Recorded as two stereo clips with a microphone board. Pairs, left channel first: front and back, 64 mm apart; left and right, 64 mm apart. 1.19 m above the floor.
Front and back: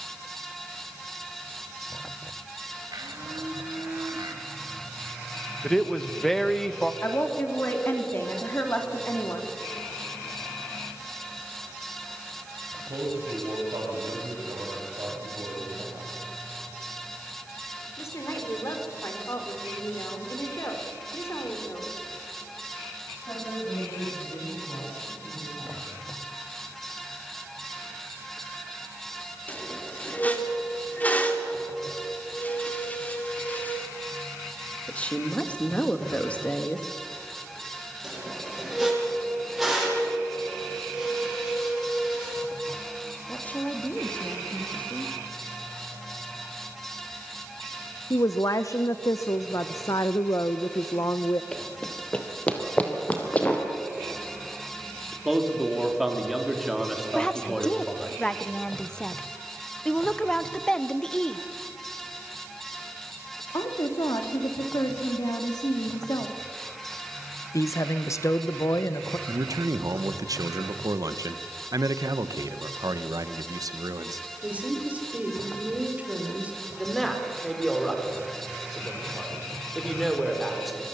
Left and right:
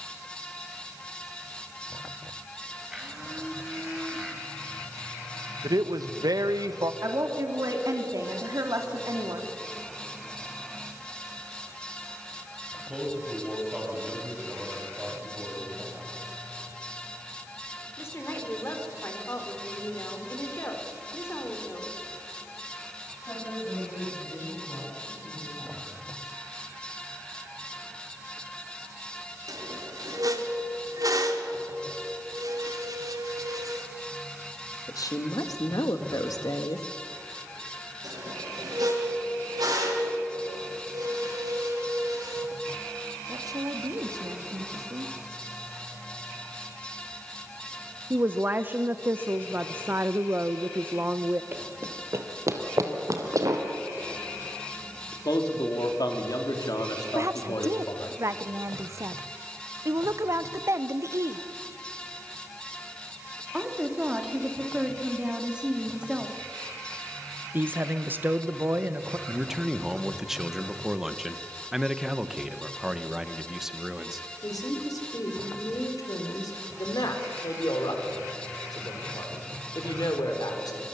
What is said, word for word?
But it was very far. I won't give away anything and to her less than anyone. Mister Knightley loves to find fault with you, you know, in a joke. He's always knows. But she must know of those days. He was lashing the thistles by the side of the road with his long whip. Close of the war found the younger John at Perhaps I did, Raggedy Ann said. We will look around the bend in the east. Arthur thought he would prefer to come down and see you himself. These having bestowed the boy in a court. On returning home with the children before luncheon, I met a cavalcade of our party riding to Houston ruins. They seem to speak in near terms. The map may be all right, if you know whereabouts.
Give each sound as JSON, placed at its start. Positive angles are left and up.
{"t": 2.9, "sound": "a blender", "azimuth_deg": -170, "distance_m": 4.5}
{"t": 5.6, "sound": "a man speaking", "azimuth_deg": -85, "distance_m": 1.1}
{"t": 7.0, "sound": "a woman speaking", "azimuth_deg": -60, "distance_m": 3.0}
{"t": 12.8, "sound": "a man speaking", "azimuth_deg": -170, "distance_m": 6.5}
{"t": 18.0, "sound": "a woman speaking", "azimuth_deg": 40, "distance_m": 3.5}
{"t": 23.2, "sound": "a woman speaking", "azimuth_deg": 35, "distance_m": 9.5}
{"t": 29.5, "sound": "a squeak", "azimuth_deg": -70, "distance_m": 2.5}
{"t": 34.9, "sound": "a woman speaking", "azimuth_deg": 70, "distance_m": 1.7}
{"t": 38.0, "sound": "a squeak", "azimuth_deg": -90, "distance_m": 10.0}
{"t": 43.3, "sound": "a woman speaking", "azimuth_deg": -70, "distance_m": 2.0}
{"t": 48.1, "sound": "a woman speaking", "azimuth_deg": -35, "distance_m": 0.7}
{"t": 51.5, "sound": "running footsteps", "azimuth_deg": -75, "distance_m": 1.4}
{"t": 55.1, "sound": "a man speaking", "azimuth_deg": 90, "distance_m": 3.5}
{"t": 57.1, "sound": "a woman speaking", "azimuth_deg": -75, "distance_m": 0.9}
{"t": 63.5, "sound": "a woman speaking", "azimuth_deg": -15, "distance_m": 2.5}
{"t": 67.5, "sound": "a man speaking", "azimuth_deg": -35, "distance_m": 1.1}
{"t": 69.3, "sound": "a man speaking", "azimuth_deg": -175, "distance_m": 1.3}
{"t": 74.4, "sound": "a woman speaking", "azimuth_deg": 110, "distance_m": 4.0}
{"t": 76.8, "sound": "a man speaking", "azimuth_deg": 85, "distance_m": 4.0}